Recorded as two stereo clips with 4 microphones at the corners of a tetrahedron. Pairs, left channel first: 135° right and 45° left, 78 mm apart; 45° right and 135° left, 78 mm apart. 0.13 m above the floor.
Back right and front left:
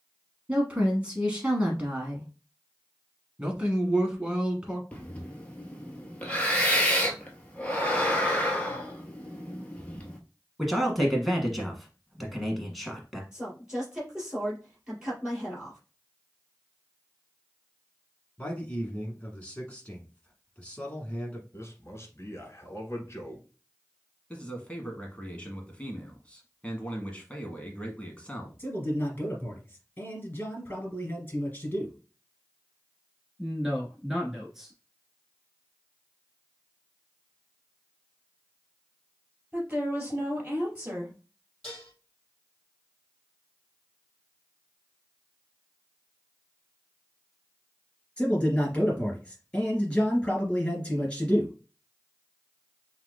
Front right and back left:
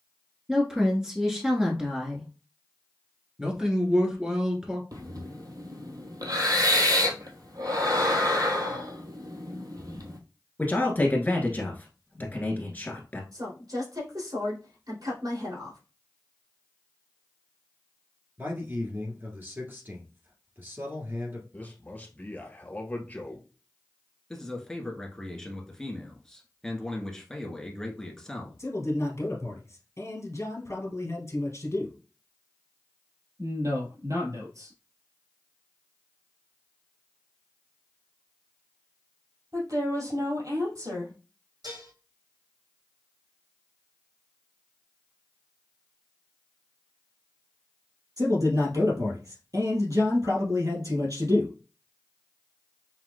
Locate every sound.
0.5 s a woman speaking: 75° left, 1.1 m
3.4 s a man speaking: 85° left, 1.3 m
4.9 s breathing: 155° left, 1.0 m
10.6 s a man speaking: 45° right, 1.3 m
13.3 s a woman speaking: 125° left, 3.5 m
18.4 s a man speaking: 165° left, 1.5 m
21.5 s a man speaking: 105° right, 1.5 m
24.3 s a man speaking: 110° right, 1.2 m
28.6 s a man speaking: 80° right, 2 m
33.4 s a man speaking: 130° left, 1.9 m
39.5 s a woman speaking: 115° left, 3 m
41.6 s dishes clattering: 140° left, 3 m
48.2 s a man speaking: 150° left, 3 m